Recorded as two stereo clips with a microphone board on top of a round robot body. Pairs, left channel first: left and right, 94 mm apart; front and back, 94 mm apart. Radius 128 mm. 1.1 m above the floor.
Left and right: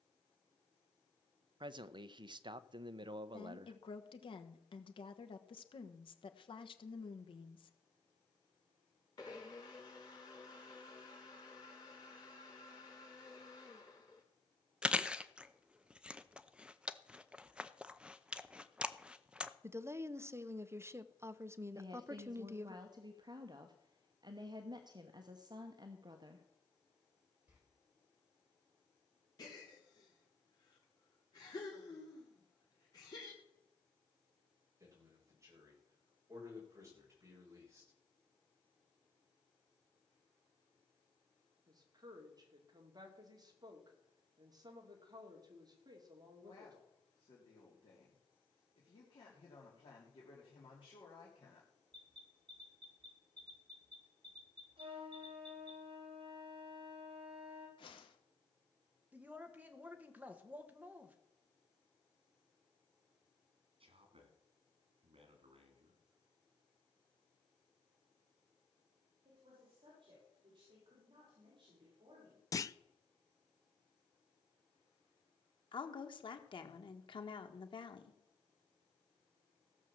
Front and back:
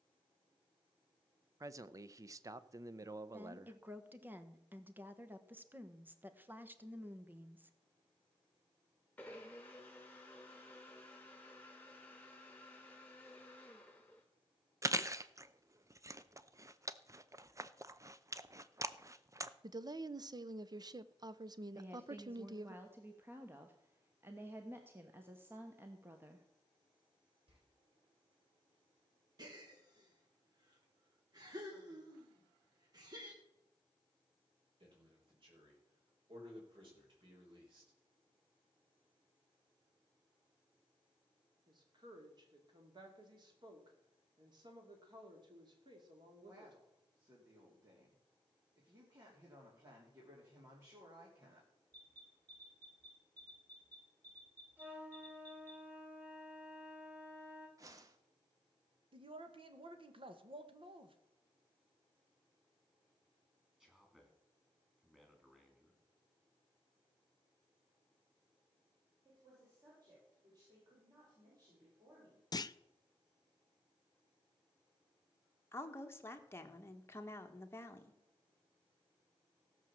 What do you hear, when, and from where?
1.6 s a man speaking: 125° right, 0.5 m
3.3 s a woman speaking: 110° left, 1.2 m
9.2 s a blender: 65° left, 0.8 m
14.8 s chewing: 160° right, 0.8 m
19.6 s a woman speaking: 145° right, 0.7 m
21.8 s a woman speaking: 120° right, 1.2 m
27.5 s a door slam: 165° right, 6 m
29.4 s a gasp: 135° left, 3.5 m
34.8 s a man speaking: 150° right, 6 m
41.7 s a woman speaking: 140° right, 2.5 m
46.4 s a man speaking: 125° left, 3 m
51.9 s an alarm: 130° right, 8.5 m
54.8 s a flute: 110° right, 3 m
57.8 s a whoosh: 125° left, 0.8 m
59.1 s a man speaking: 165° right, 1.5 m
63.8 s a man speaking: 95° right, 3 m
69.2 s a woman speaking: 130° right, 5.5 m
72.5 s a clunk: 40° left, 0.5 m
75.7 s a woman speaking: 60° left, 1.5 m